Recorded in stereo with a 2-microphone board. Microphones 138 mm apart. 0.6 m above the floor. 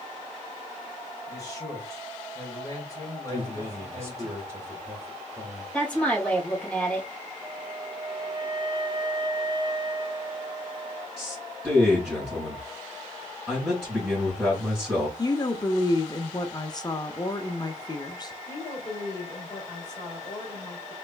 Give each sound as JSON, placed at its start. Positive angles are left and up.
{"t": 1.3, "sound": "a man speaking", "side_deg": 25, "distance_m": 3.0}
{"t": 3.3, "sound": "a man speaking", "side_deg": -20, "distance_m": 2.5}
{"t": 5.7, "sound": "a woman speaking", "side_deg": 5, "distance_m": 2.5}
{"t": 7.4, "sound": "a flute", "side_deg": -35, "distance_m": 0.6}
{"t": 11.2, "sound": "a man speaking", "side_deg": -15, "distance_m": 3.0}
{"t": 15.2, "sound": "a woman speaking", "side_deg": 30, "distance_m": 0.8}
{"t": 18.5, "sound": "a woman speaking", "side_deg": 30, "distance_m": 3.0}